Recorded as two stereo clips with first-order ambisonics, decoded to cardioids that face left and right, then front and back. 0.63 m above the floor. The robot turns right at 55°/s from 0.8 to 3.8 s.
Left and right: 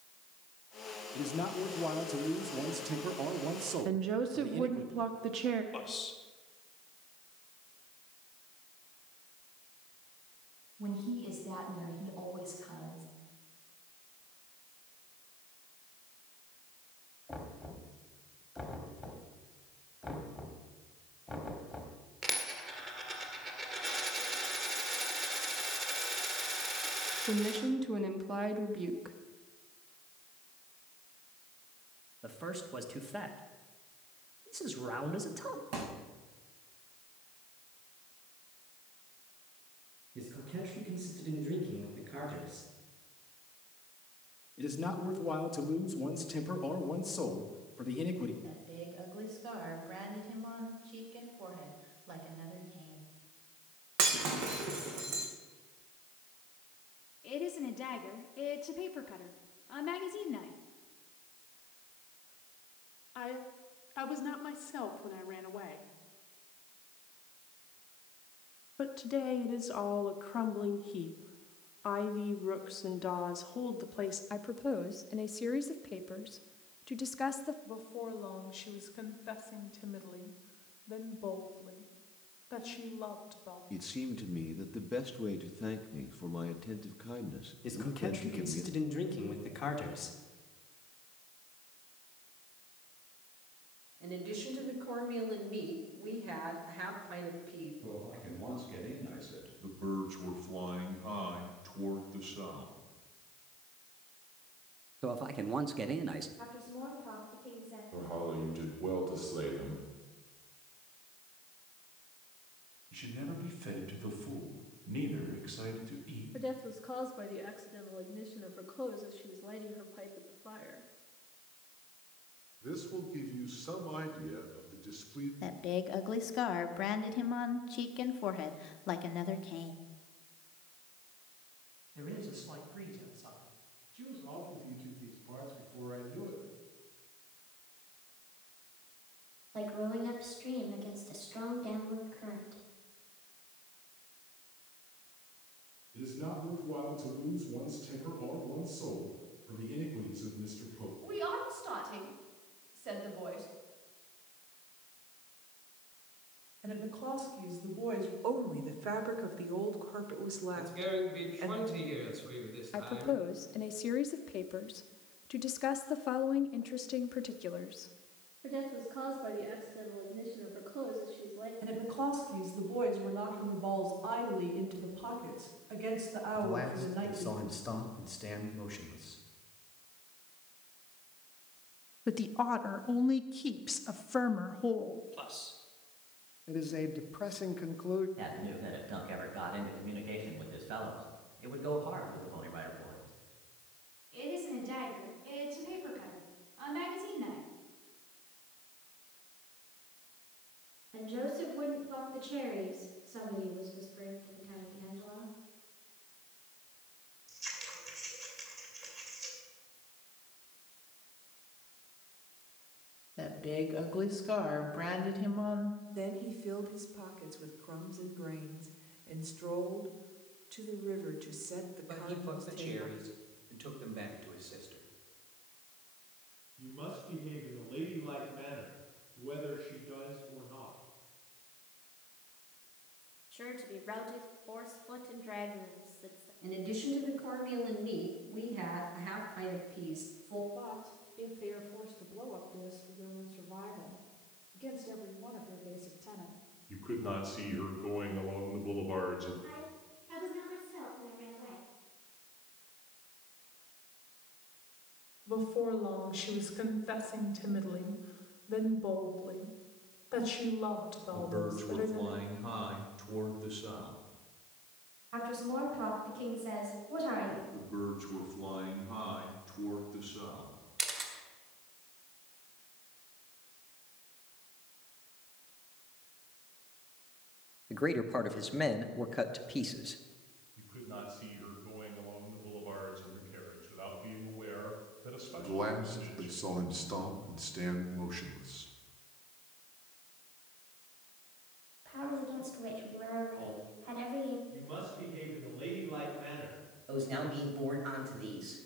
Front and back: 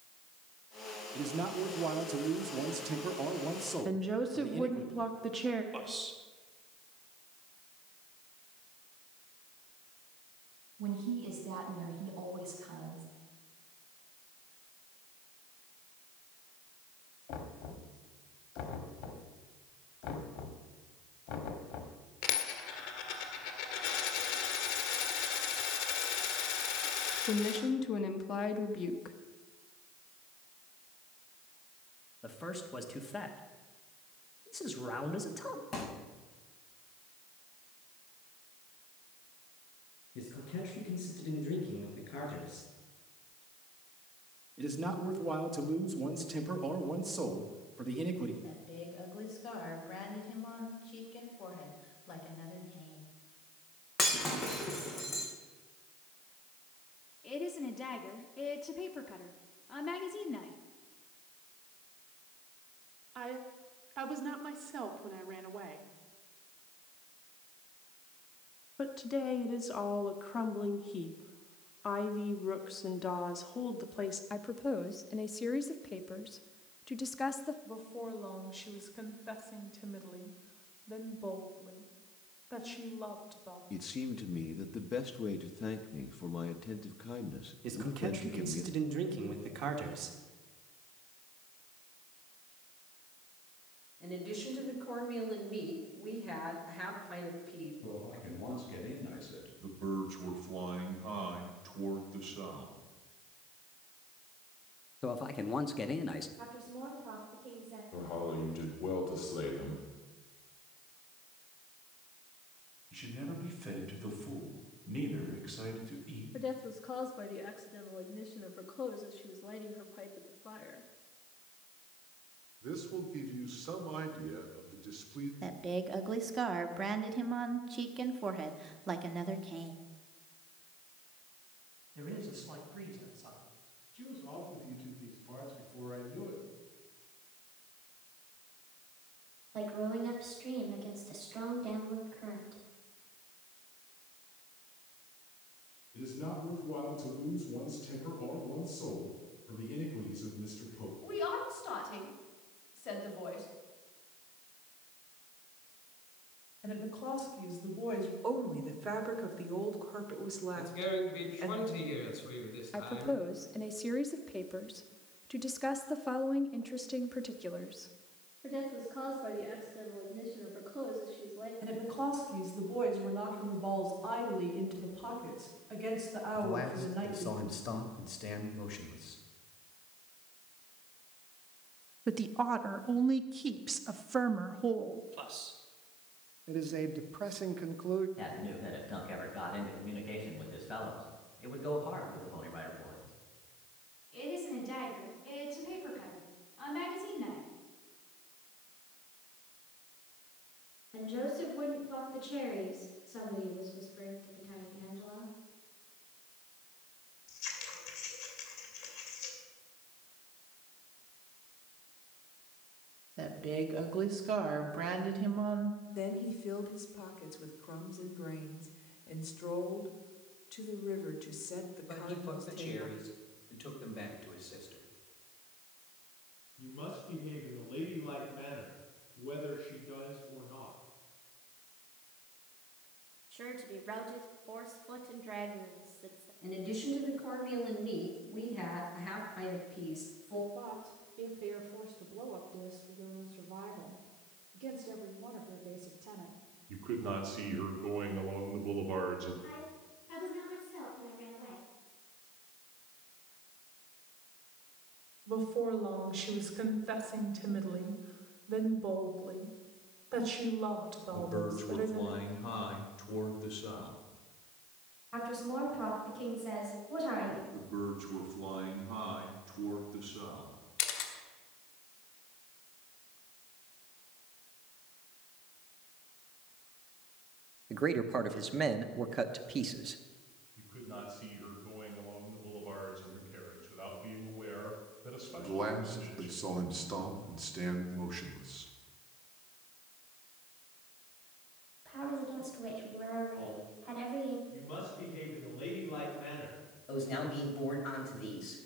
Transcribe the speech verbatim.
It is not worthwhile to lose one's temper or one's soul. And Joseph wouldn't pluck the cherry. When he is that near, he always comes. Submission to an implied rebuke. The first was too fat. This is round as a tub. His coquetry consisted in drinking with the carters. It is not worthwhile to lose one's temper or one's soul for the iniquity. That big, ugly scar branded him on cheek and forehead like another Cain. It isn't a dagger, it's a paper cutter. A magazine knife. I... I was not myself when I ran away. But today it is all a crumbling heap. Ivy, rooks, and daws hold the place. I propose, in a series of papers, to discuss the... Before long she was confessing timidly, then boldly, that she loved Bob. It seemed to me that the best way to thank me for my attentive kindness... His coquetry consisted in drinking with the carters. In addition to the cornmeal and meat, we had a half pint of pea. Well, if I can once get in, I said. The birds were flying high toward the sun. So if I can once get in, I said. After some more talk, the king said. Oh, Holly, you did well to slay them. You should never be fed to the full, neither excited to eat. Her death was caused by the accidental ignition of her clothes as she was lighting her pipe at the fire. This will give you some idea of the displeasure. That big, ugly scar branded him on cheek and forehead like another Cain. There is a slight breeze outside. She was off with you to these parts before I knew it. Like rowing upstream against a strong downward current. It is not worthwhile to lose one's temper or one's soul for the iniquities of Mister Pope. We are starting, said the voice. And at McCloskey's, the boys, only the fabric of the old carpet was left. It's going to be twenty years for you this time. I propose, in a series of papers, to discuss the following interesting particulars. Her death was caused by the accidental ignition of her clothes as she was lighting. And at McCloskey's, the boys were knocking the balls idly into the pockets against the hour of the night. They saw him stop and stand motionless. But the otter only keeps a firmer hold. Plus, it is a depressing conclusion. Dad knew that if Dunk ever got into communication with his fellows, it would go hard with the Pony Rider boys. It isn't a dagger, it's a paper cutter, a magazine knife. And Joseph wouldn't pluck the cherries, somebody was whispering to the tiny Angela. That big, ugly scar branded him on. Then he filled his pockets with crumbs and grains and strolled to the river to set the cardinal's table. But he plucked the cherries and took them back to his sister. You must behave in a ladylike manner, whether she does or not. Sure to be routed, horsefoot, and dragoons. In addition to the cornmeal and meat, we had a half pint of peas, full pot. If they are forced to blow up this for their own survival, against every one of their basic tenets. You could not see her going along the boulevards of... I, I was not myself when I ran away. Before long, she was confessing timidly, then boldly, that she loved Belvis. The birds were flying high toward the sun. After some more talk, the king says, "What are you?" The birds were flying high toward the sun. The greater part of his men were cut to pieces. You could not see her going along the boulevards in her carriage without being aware that a special... At last, they saw him stop and stand motionless. Powers against which we were arrayed had every... You must behave in a ladylike manner. I was now being borne onto these.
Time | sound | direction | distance
1.1 | a man speaking | 115° left | 1.0 m
3.9 | a woman speaking | 110° right | 0.7 m
5.7 | a man speaking | 120° left | 1.1 m
10.8 | a woman speaking | 155° right | 4.5 m
17.3 | knocking | straight ahead | 1.5 m
22.2 | a dropped coin | 20° right | 1.7 m
27.3 | a woman speaking | 25° right | 0.9 m
32.2 | a man speaking | 65° right | 0.9 m
35.7 | a thud | 70° right | 3 m
40.1 | a man speaking | 35° right | 7.5 m
44.6 | a man speaking | 155° left | 1.2 m
48.4 | a woman speaking | 60° right | 3.5 m
54.0 | breaking glass | 80° right | 3.5 m
57.2 | a woman speaking | 60° left | 0.8 m
63.1 | a woman speaking | 125° left | 1.4 m
68.8 | a woman speaking | 55° left | 0.8 m
74.3 | a woman speaking | 45° left | 0.5 m
77.7 | a woman speaking | 90° left | 1.3 m
83.7 | a man speaking | 15° left | 0.6 m
87.6 | a man speaking | 150° left | 1.5 m
94.0 | a woman speaking | 100° right | 3 m
97.8 | a man speaking | 30° right | 5.5 m
99.6 | a man speaking | 140° right | 2.5 m
105.0 | a man speaking | 50° right | 0.6 m
106.4 | a woman speaking | 150° right | 2.5 m
107.9 | a man speaking | 45° right | 1.8 m
112.9 | a man speaking | 110° right | 3.5 m
116.3 | a woman speaking | 20° right | 1.2 m
122.6 | a man speaking | 150° right | 1.9 m
125.4 | a woman speaking | 120° left | 1.0 m
131.9 | a man speaking | 130° right | 4.5 m
133.9 | a man speaking | 80° right | 5 m
139.5 | a woman speaking | 135° right | 4 m
145.9 | a man speaking | 50° right | 7.5 m
151.0 | a woman speaking | 50° right | 3.5 m
156.6 | a woman speaking | 55° right | 3.5 m
158.2 | a woman speaking | 115° right | 1.7 m
160.6 | a man speaking | 25° right | 3 m
162.7 | a woman speaking | 85° left | 0.8 m
168.4 | a woman speaking | 100° right | 1.5 m
171.6 | a woman speaking | 110° right | 3.5 m
176.3 | a man speaking | 20° left | 1.3 m
182.1 | a woman speaking | 135° left | 0.5 m
185.1 | a man speaking | 155° right | 2 m
186.5 | a man speaking | 150° left | 0.7 m
188.2 | a man speaking | 80° right | 3.5 m
194.1 | a woman speaking | 75° right | 5.5 m
200.9 | a woman speaking | 70° right | 6.5 m
207.3 | scissors | 25° right | 2.5 m
213.2 | a woman speaking | 175° left | 1.3 m
215.9 | a woman speaking | 40° right | 1.8 m
221.9 | a man speaking | 65° right | 3 m
226.6 | a woman speaking | 30° right | 6 m
233.3 | a woman speaking | 170° left | 1.3 m
236.4 | a woman speaking | 90° right | 5 m
240.5 | a woman speaking | 175° right | 1.6 m
246.7 | a man speaking | straight behind | 1.8 m
249.4 | a woman speaking | 30° right | 7.5 m
255.3 | a woman speaking | 140° left | 2.5 m
261.1 | a man speaking | 35° right | 2.5 m
265.1 | a woman speaking | 95° right | 5.5 m
267.5 | a man speaking | 155° right | 5 m
270.8 | a camera shutter | 25° right | 1.5 m
277.7 | a man speaking | 170° left | 0.8 m
280.6 | a man speaking | 105° right | 4 m
285.4 | a man speaking | 130° right | 1.6 m
291.9 | a woman speaking | 105° right | 4.5 m
294.5 | a woman speaking | 55° right | 6 m
296.9 | a man speaking | 55° right | 4.5 m